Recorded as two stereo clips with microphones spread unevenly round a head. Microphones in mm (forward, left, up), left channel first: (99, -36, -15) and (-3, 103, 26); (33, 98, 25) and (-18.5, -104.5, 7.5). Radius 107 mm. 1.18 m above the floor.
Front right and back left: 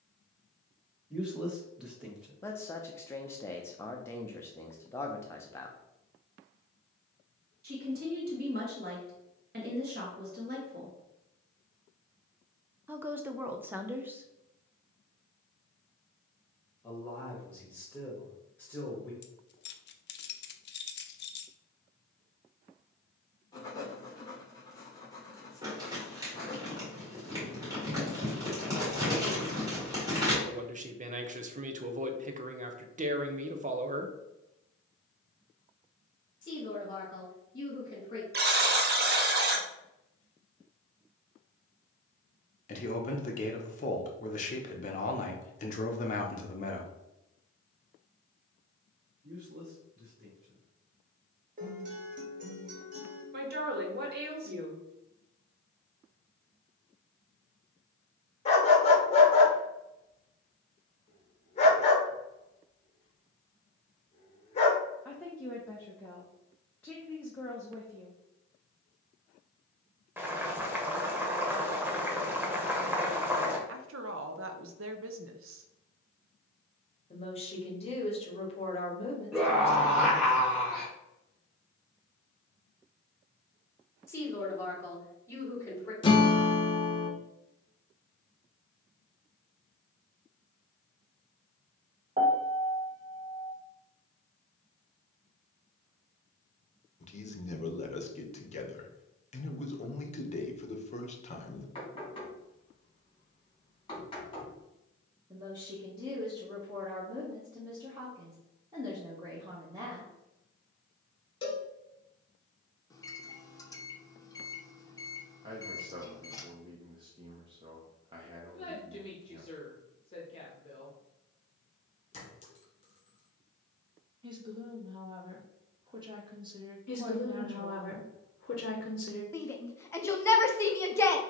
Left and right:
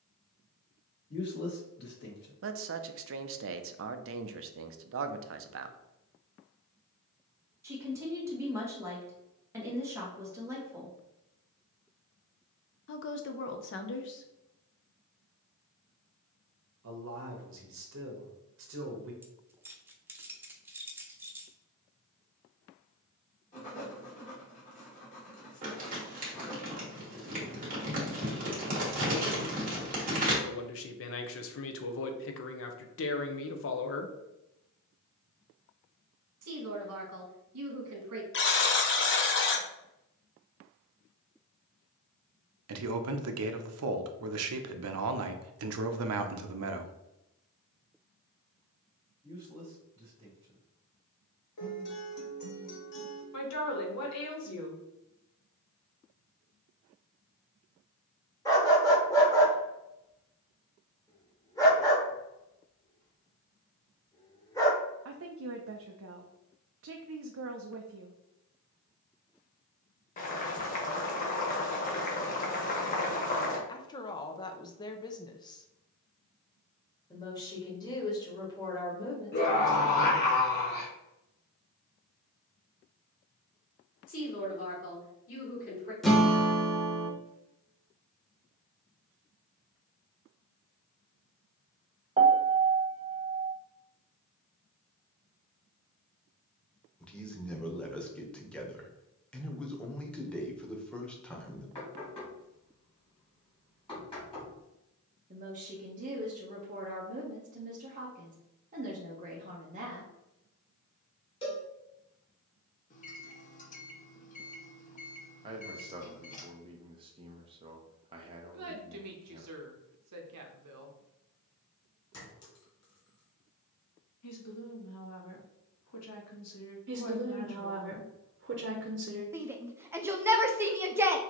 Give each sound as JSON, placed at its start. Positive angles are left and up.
{"t": 1.1, "sound": "a man speaking", "azimuth_deg": 35, "distance_m": 1.9}
{"t": 2.4, "sound": "a man speaking", "azimuth_deg": -130, "distance_m": 0.5}
{"t": 7.6, "sound": "a woman speaking", "azimuth_deg": 180, "distance_m": 1.6}
{"t": 12.9, "sound": "a woman speaking", "azimuth_deg": 40, "distance_m": 0.5}
{"t": 16.8, "sound": "a man speaking", "azimuth_deg": -135, "distance_m": 1.4}
{"t": 19.2, "sound": "keys jangling", "azimuth_deg": -20, "distance_m": 0.6}
{"t": 23.5, "sound": "writing", "azimuth_deg": 20, "distance_m": 2.0}
{"t": 25.6, "sound": "crumpling", "azimuth_deg": -160, "distance_m": 1.7}
{"t": 30.4, "sound": "a man speaking", "azimuth_deg": 75, "distance_m": 0.8}
{"t": 36.4, "sound": "a woman speaking", "azimuth_deg": -125, "distance_m": 1.5}
{"t": 38.3, "sound": "a buzzer", "azimuth_deg": 110, "distance_m": 0.9}
{"t": 42.7, "sound": "a man speaking", "azimuth_deg": -105, "distance_m": 0.6}
{"t": 49.2, "sound": "a man speaking", "azimuth_deg": 180, "distance_m": 1.8}
{"t": 51.6, "sound": "a guitar", "azimuth_deg": 80, "distance_m": 1.6}
{"t": 53.3, "sound": "a woman speaking", "azimuth_deg": 95, "distance_m": 1.4}
{"t": 58.5, "sound": "a dog barking", "azimuth_deg": 5, "distance_m": 1.4}
{"t": 65.0, "sound": "a woman speaking", "azimuth_deg": -135, "distance_m": 0.5}
{"t": 70.2, "sound": "boiling", "azimuth_deg": 70, "distance_m": 1.1}
{"t": 73.7, "sound": "a woman speaking", "azimuth_deg": 150, "distance_m": 0.6}
{"t": 77.1, "sound": "a woman speaking", "azimuth_deg": 5, "distance_m": 1.5}
{"t": 79.3, "sound": "a scream", "azimuth_deg": 35, "distance_m": 1.1}
{"t": 84.1, "sound": "a woman speaking", "azimuth_deg": 25, "distance_m": 2.5}
{"t": 86.0, "sound": "a guitar", "azimuth_deg": 0, "distance_m": 0.8}
{"t": 92.2, "sound": "a piano", "azimuth_deg": -170, "distance_m": 0.6}
{"t": 97.0, "sound": "a man speaking", "azimuth_deg": -10, "distance_m": 1.0}
{"t": 101.8, "sound": "knocking", "azimuth_deg": 10, "distance_m": 2.5}
{"t": 105.3, "sound": "a woman speaking", "azimuth_deg": -155, "distance_m": 0.9}
{"t": 111.4, "sound": "a cowbell", "azimuth_deg": 15, "distance_m": 1.7}
{"t": 112.9, "sound": "a microwave", "azimuth_deg": 20, "distance_m": 0.9}
{"t": 115.4, "sound": "a man speaking", "azimuth_deg": -160, "distance_m": 0.7}
{"t": 118.5, "sound": "a woman speaking", "azimuth_deg": -120, "distance_m": 0.9}
{"t": 122.1, "sound": "a clink", "azimuth_deg": 5, "distance_m": 2.5}
{"t": 124.2, "sound": "a woman speaking", "azimuth_deg": 60, "distance_m": 1.4}
{"t": 126.9, "sound": "a woman speaking", "azimuth_deg": -75, "distance_m": 0.7}
{"t": 129.3, "sound": "a shout", "azimuth_deg": -50, "distance_m": 0.6}